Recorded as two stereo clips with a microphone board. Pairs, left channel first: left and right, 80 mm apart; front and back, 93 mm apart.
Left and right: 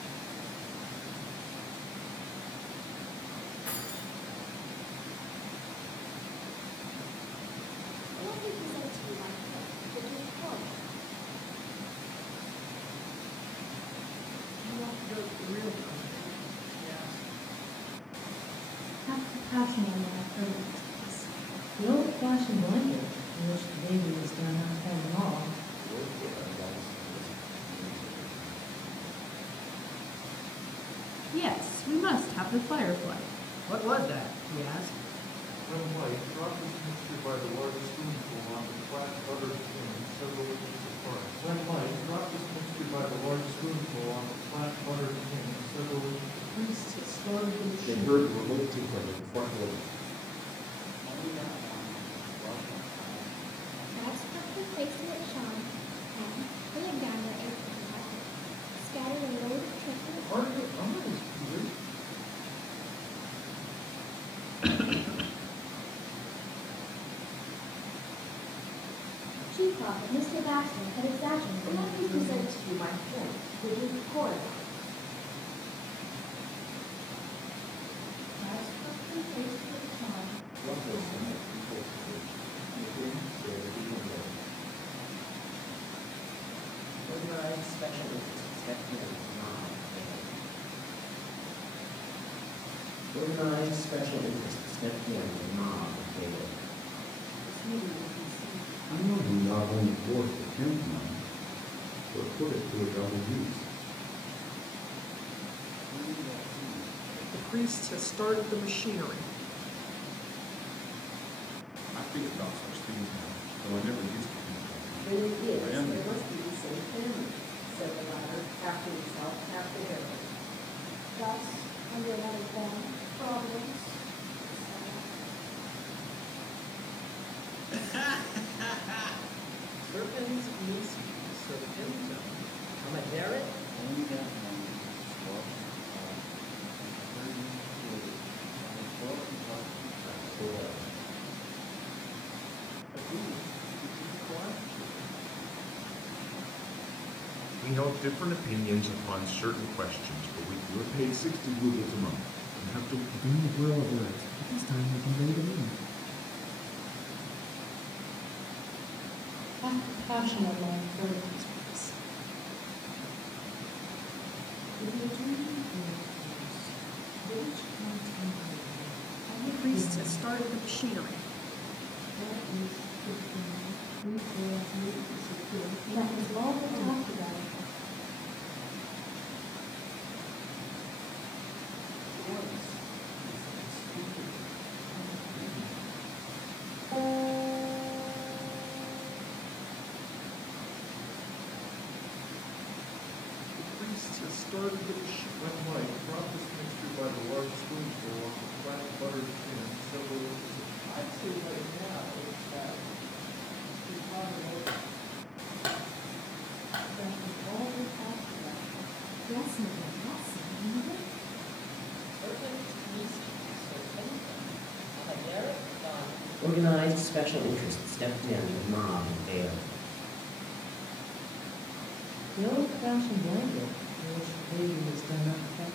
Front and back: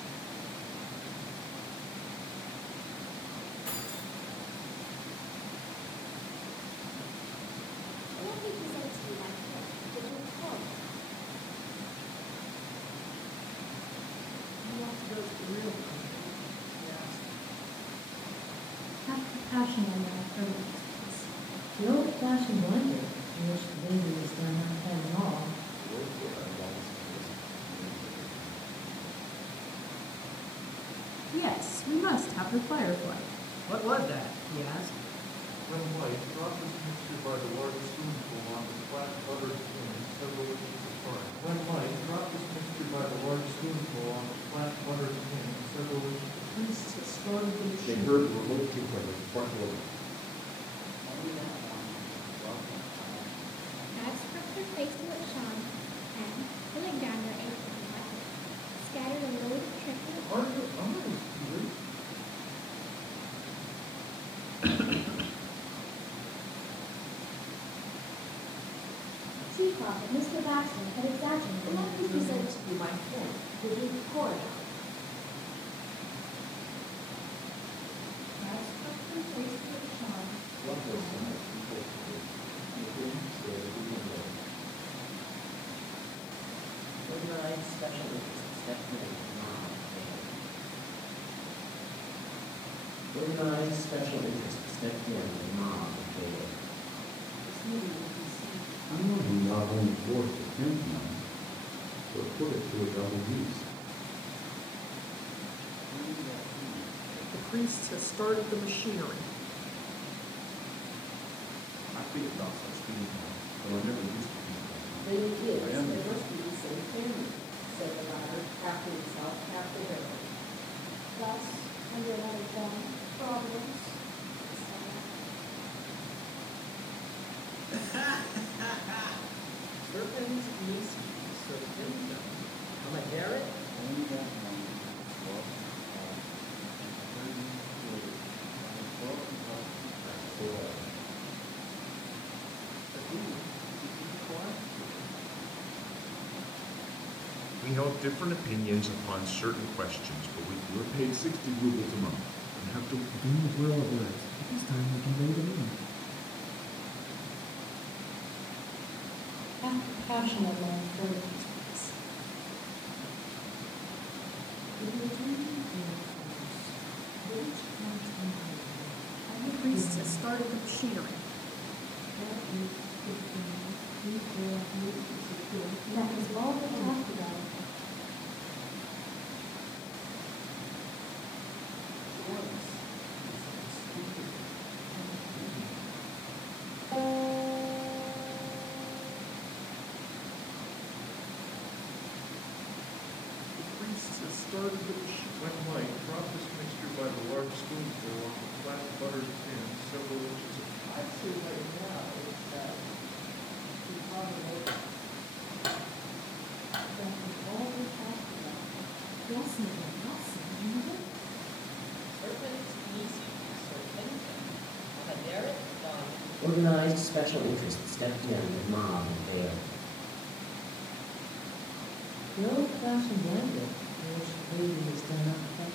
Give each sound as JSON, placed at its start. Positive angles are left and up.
{"t": 3.6, "sound": "keys jangling", "azimuth_deg": -160, "distance_m": 5.0}
{"t": 8.2, "sound": "a woman speaking", "azimuth_deg": -70, "distance_m": 3.0}
{"t": 14.6, "sound": "a man speaking", "azimuth_deg": -25, "distance_m": 1.5}
{"t": 19.1, "sound": "a woman speaking", "azimuth_deg": -120, "distance_m": 2.0}
{"t": 21.8, "sound": "a woman speaking", "azimuth_deg": 180, "distance_m": 4.0}
{"t": 25.8, "sound": "a man speaking", "azimuth_deg": -105, "distance_m": 4.5}
{"t": 31.3, "sound": "a woman speaking", "azimuth_deg": 25, "distance_m": 1.2}
{"t": 33.7, "sound": "a man speaking", "azimuth_deg": 50, "distance_m": 1.2}
{"t": 35.7, "sound": "a man speaking", "azimuth_deg": 175, "distance_m": 6.5}
{"t": 41.4, "sound": "a man speaking", "azimuth_deg": 180, "distance_m": 5.0}
{"t": 46.4, "sound": "a woman speaking", "azimuth_deg": -120, "distance_m": 4.0}
{"t": 47.9, "sound": "a man speaking", "azimuth_deg": -110, "distance_m": 2.5}
{"t": 51.0, "sound": "a man speaking", "azimuth_deg": 175, "distance_m": 6.5}
{"t": 54.0, "sound": "a woman speaking", "azimuth_deg": -75, "distance_m": 2.5}
{"t": 60.0, "sound": "a man speaking", "azimuth_deg": 125, "distance_m": 5.5}
{"t": 64.6, "sound": "a cough", "azimuth_deg": -160, "distance_m": 1.3}
{"t": 69.5, "sound": "a woman speaking", "azimuth_deg": 125, "distance_m": 4.0}
{"t": 71.7, "sound": "a woman speaking", "azimuth_deg": 170, "distance_m": 5.5}
{"t": 78.4, "sound": "a woman speaking", "azimuth_deg": 130, "distance_m": 5.5}
{"t": 80.6, "sound": "a man speaking", "azimuth_deg": -135, "distance_m": 4.0}
{"t": 87.1, "sound": "a man speaking", "azimuth_deg": 175, "distance_m": 6.0}
{"t": 93.1, "sound": "a man speaking", "azimuth_deg": -120, "distance_m": 5.5}
{"t": 97.5, "sound": "a woman speaking", "azimuth_deg": 155, "distance_m": 2.0}
{"t": 98.9, "sound": "a man speaking", "azimuth_deg": 150, "distance_m": 2.5}
{"t": 105.9, "sound": "a man speaking", "azimuth_deg": -100, "distance_m": 2.5}
{"t": 107.3, "sound": "a woman speaking", "azimuth_deg": 30, "distance_m": 1.1}
{"t": 111.9, "sound": "a man speaking", "azimuth_deg": 180, "distance_m": 2.0}
{"t": 115.0, "sound": "a woman speaking", "azimuth_deg": 170, "distance_m": 4.0}
{"t": 121.2, "sound": "a woman speaking", "azimuth_deg": -165, "distance_m": 4.5}
{"t": 127.7, "sound": "laughter", "azimuth_deg": 165, "distance_m": 1.1}
{"t": 129.8, "sound": "a man speaking", "azimuth_deg": -50, "distance_m": 2.0}
{"t": 133.7, "sound": "a man speaking", "azimuth_deg": 175, "distance_m": 2.5}
{"t": 140.0, "sound": "a man speaking", "azimuth_deg": -125, "distance_m": 4.5}
{"t": 142.9, "sound": "a man speaking", "azimuth_deg": 175, "distance_m": 5.5}
{"t": 147.6, "sound": "a man speaking", "azimuth_deg": 70, "distance_m": 1.1}
{"t": 150.7, "sound": "a man speaking", "azimuth_deg": 130, "distance_m": 1.1}
{"t": 153.1, "sound": "a man speaking", "azimuth_deg": 55, "distance_m": 1.2}
{"t": 159.6, "sound": "a woman speaking", "azimuth_deg": -65, "distance_m": 3.0}
{"t": 164.8, "sound": "a woman speaking", "azimuth_deg": 130, "distance_m": 4.0}
{"t": 169.5, "sound": "a woman speaking", "azimuth_deg": 160, "distance_m": 1.2}
{"t": 172.2, "sound": "a woman speaking", "azimuth_deg": 120, "distance_m": 2.0}
{"t": 175.9, "sound": "a woman speaking", "azimuth_deg": -110, "distance_m": 4.5}
{"t": 182.1, "sound": "a man speaking", "azimuth_deg": -165, "distance_m": 5.0}
{"t": 186.9, "sound": "a guitar", "azimuth_deg": -110, "distance_m": 5.5}
{"t": 193.6, "sound": "a woman speaking", "azimuth_deg": 145, "distance_m": 1.2}
{"t": 195.4, "sound": "a man speaking", "azimuth_deg": -100, "distance_m": 2.0}
{"t": 200.8, "sound": "a woman speaking", "azimuth_deg": -120, "distance_m": 3.5}
{"t": 204.7, "sound": "a clunk", "azimuth_deg": -155, "distance_m": 3.5}
{"t": 207.0, "sound": "a woman speaking", "azimuth_deg": 180, "distance_m": 7.0}
{"t": 209.3, "sound": "a woman speaking", "azimuth_deg": -150, "distance_m": 2.0}
{"t": 212.1, "sound": "a man speaking", "azimuth_deg": -85, "distance_m": 3.5}
{"t": 216.4, "sound": "a man speaking", "azimuth_deg": -150, "distance_m": 3.0}
{"t": 222.4, "sound": "a woman speaking", "azimuth_deg": -50, "distance_m": 2.5}